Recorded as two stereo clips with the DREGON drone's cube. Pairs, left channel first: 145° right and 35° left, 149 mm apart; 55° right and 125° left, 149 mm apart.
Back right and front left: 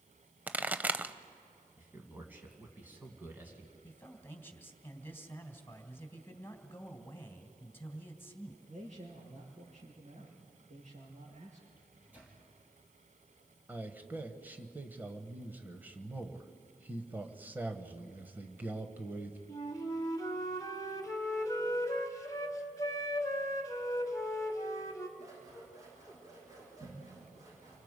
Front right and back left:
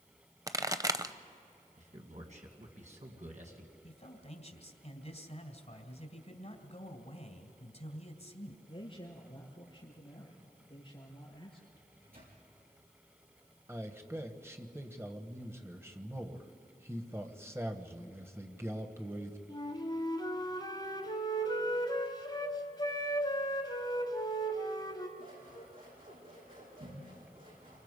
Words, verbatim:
Your lordship would be so good as to... He felt anxious and dissatisfied, as if he could not go away until he had seen it. They shall not force you to marry. They shall not ask it. I expect she thinks I'll amuse her some more, he thought savagely as they galloped away through.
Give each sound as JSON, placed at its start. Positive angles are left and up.
{"t": 0.5, "sound": "a pop", "azimuth_deg": 100, "distance_m": 0.7}
{"t": 1.8, "sound": "a man speaking", "azimuth_deg": 110, "distance_m": 2.5}
{"t": 3.8, "sound": "a man speaking", "azimuth_deg": -75, "distance_m": 2.0}
{"t": 8.7, "sound": "a man speaking", "azimuth_deg": 0, "distance_m": 6.0}
{"t": 11.8, "sound": "a microwave", "azimuth_deg": 115, "distance_m": 6.0}
{"t": 13.7, "sound": "a man speaking", "azimuth_deg": 90, "distance_m": 1.2}
{"t": 19.5, "sound": "a flute", "azimuth_deg": -95, "distance_m": 1.5}
{"t": 25.2, "sound": "scissors", "azimuth_deg": 100, "distance_m": 9.5}